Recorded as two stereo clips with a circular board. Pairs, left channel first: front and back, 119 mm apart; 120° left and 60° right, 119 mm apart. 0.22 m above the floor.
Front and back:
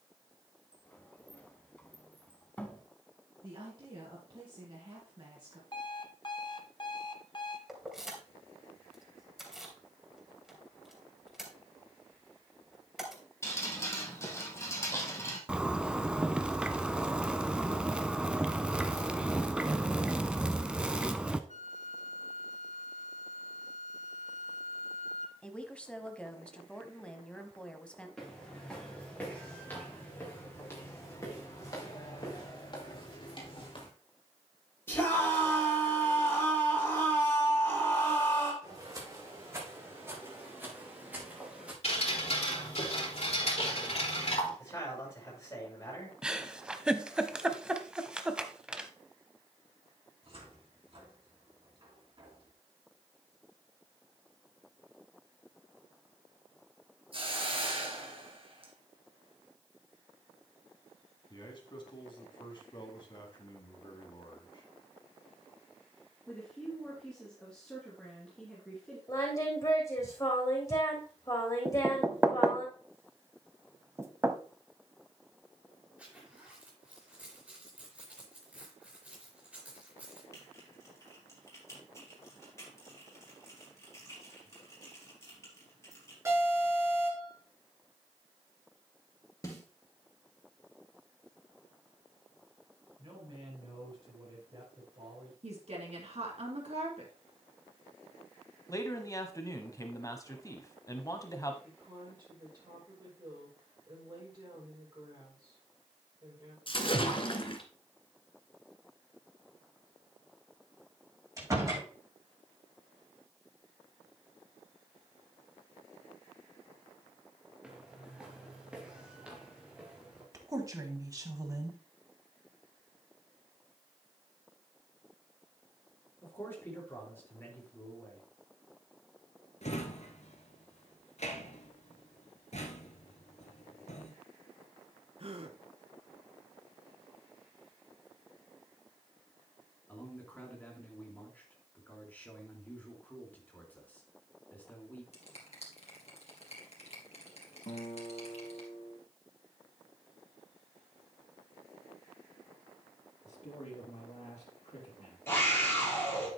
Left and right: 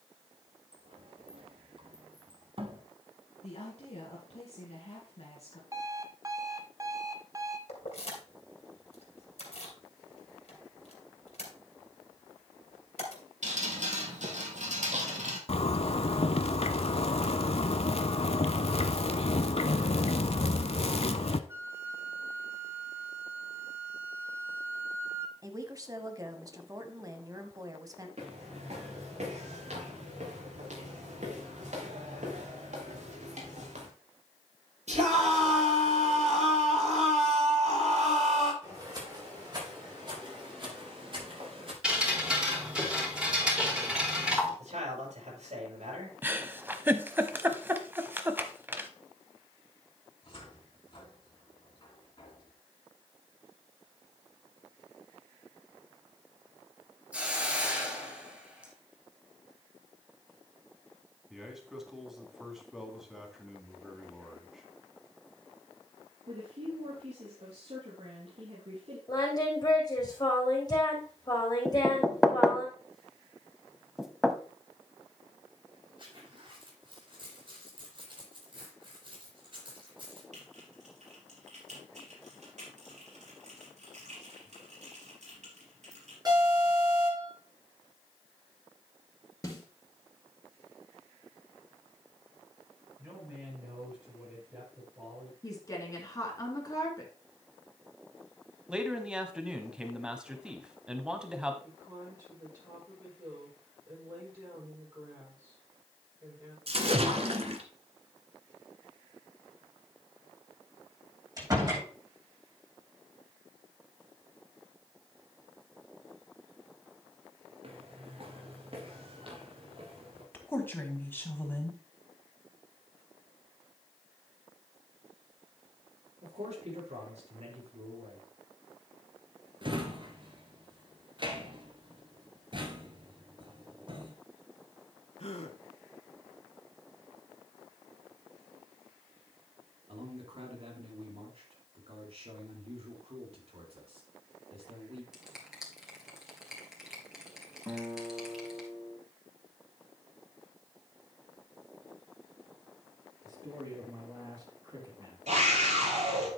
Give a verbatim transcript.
The idea of placing a half mask of A week or so ago, Mister Thornton Lynn, your employer, was found... The child ought to have a say in the matter. The ice crystals that first fell this afternoon were very large. With a few more pieces of Surturbrand, he had refitted... London Bridge is falling down, falling down, falling... No man knows to what a depth of folly. He's getting it hot on the carpet. Later in the afternoon came the master thief and wanted to have... He climbed to the top of the hill and lay down in the grass. And torturing me, Chauvelin. Of course, Peter promised, and then he flew away. Along the crowded avenue we marched, the guards showing unusual cruelty towards us, as though we... The story of my last cricket match.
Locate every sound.
0.7 s a sliding door: 75° right, 0.9 m
3.4 s a woman speaking: 135° left, 2.5 m
5.7 s an alarm clock: 15° right, 0.9 m
7.7 s keys jangling: 95° left, 2.5 m
13.4 s dripping: 70° right, 1.9 m
15.5 s a zipper: 100° left, 0.6 m
21.5 s a flute: 10° left, 0.9 m
25.4 s a woman speaking: 70° right, 1.1 m
28.2 s footsteps: 85° right, 5 m; by 33.9 s 45° right, 4.5 m
34.9 s a scream: 70° right, 6 m
38.6 s footsteps: 120° right, 7 m; by 41.7 s 100° right, 6 m
41.8 s dripping: 20° left, 3.5 m
44.6 s a man speaking: 65° right, 5.5 m
46.2 s a giggle: 105° right, 0.8 m
50.2 s a cupboard door: 155° left, 3 m
57.1 s a hiss: 140° right, 2 m
61.3 s a man speaking: 25° left, 2.5 m
66.3 s a woman speaking: 85° right, 3 m
69.1 s singing: 60° left, 3 m
71.7 s knocking: 140° right, 0.8 m
76.0 s a zipper: 100° right, 4.5 m
80.3 s typing on a keyboard: 65° right, 4.5 m
86.2 s an alarm: 115° right, 6 m
89.4 s a snare drum: 60° left, 2.5 m
93.0 s a man speaking: 125° right, 6 m
95.4 s a woman speaking: 175° left, 3 m
98.7 s a man speaking: 15° left, 1.1 m
101.6 s a woman speaking: 120° right, 7 m
106.7 s a splash: 35° right, 1.3 m
111.4 s a door slam: 120° right, 7 m
117.6 s footsteps: 100° right, 2.5 m
120.3 s a woman speaking: 170° left, 1.5 m
126.2 s a man speaking: 70° right, 4 m
129.6 s a drawer: 15° right, 1.4 m
135.2 s a gasp: 145° left, 0.9 m
139.9 s a man speaking: 75° right, 3 m
145.1 s a finger snap: 25° left, 2.5 m
147.7 s a guitar: 5° left, 3 m
153.2 s a man speaking: 10° right, 3 m
155.3 s a scream: 70° right, 4.5 m